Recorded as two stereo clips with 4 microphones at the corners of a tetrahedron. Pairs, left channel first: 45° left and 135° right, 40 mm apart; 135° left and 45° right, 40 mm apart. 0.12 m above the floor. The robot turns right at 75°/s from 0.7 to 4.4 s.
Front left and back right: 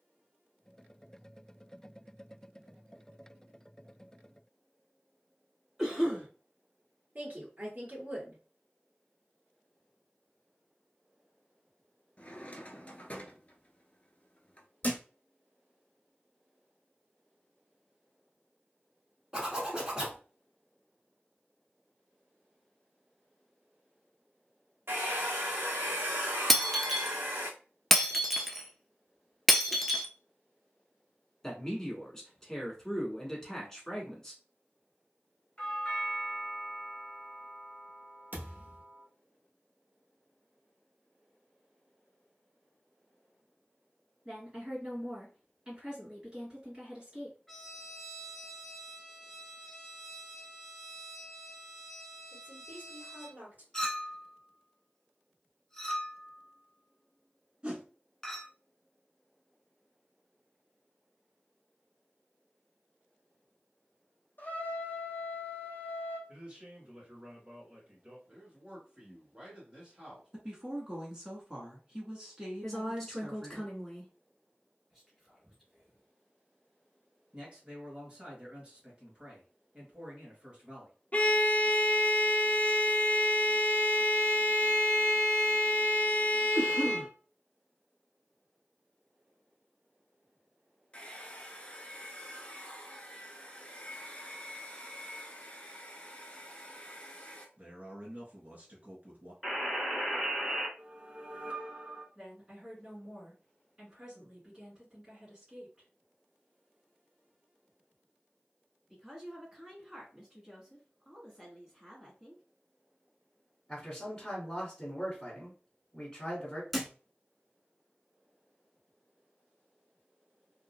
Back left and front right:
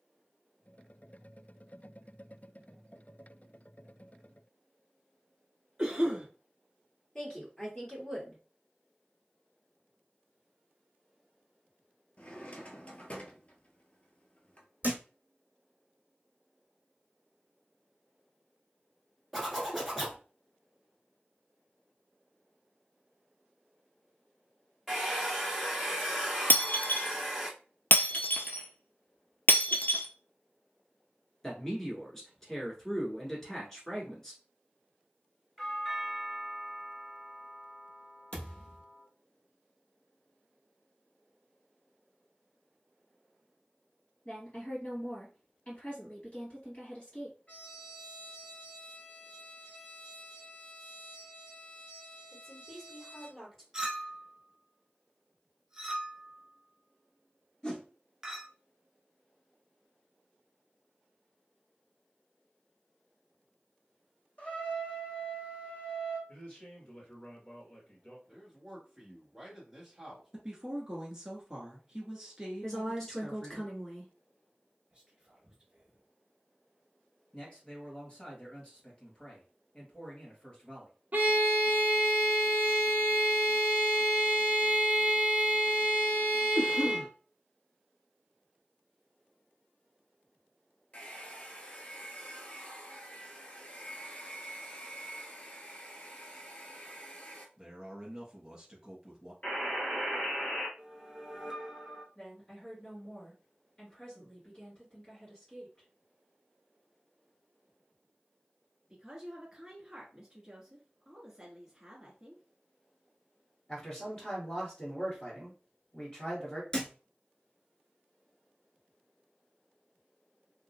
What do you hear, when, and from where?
5.8 s a cough: 85° right, 1.1 m
7.2 s a woman speaking: 160° right, 1.8 m
12.2 s a drawer: 90° left, 0.5 m
14.8 s a thud: 5° right, 0.7 m
19.3 s a zipper: 145° right, 1.4 m
24.9 s a hair dryer: 145° right, 1.5 m
26.5 s breaking glass: 135° left, 0.5 m
31.4 s a man speaking: 90° left, 1.1 m
35.6 s a doorbell: 55° left, 2.0 m
38.3 s a thud: 170° right, 1.4 m
44.2 s a woman speaking: straight behind, 2.0 m
47.5 s a trumpet: 130° left, 1.0 m
52.3 s a woman speaking: 140° right, 2 m
53.7 s a clink: 5° right, 0.6 m
57.6 s a whoosh: 175° right, 0.9 m
64.4 s a trumpet: 80° left, 0.9 m
66.3 s a man speaking: 175° right, 1.6 m
68.3 s a man speaking: 130° right, 1.8 m
70.3 s a woman speaking: 95° right, 1.1 m
72.6 s a woman speaking: 105° left, 1.1 m
74.9 s whispering: 60° right, 1.7 m
77.3 s a man speaking: straight behind, 1.7 m
81.1 s a violin: 5° right, 0.5 m
86.5 s a cough: 165° right, 1.2 m
90.9 s a hair dryer: 95° left, 0.6 m
97.6 s a man speaking: 115° right, 1.6 m
99.4 s a buzzer: 150° left, 1.6 m
100.8 s a whoosh: 110° right, 0.6 m
102.2 s a woman speaking: 170° left, 1.7 m
108.9 s a woman speaking: 95° right, 1.0 m
113.7 s a man speaking: 105° left, 1.2 m
116.7 s a thud: 140° left, 0.7 m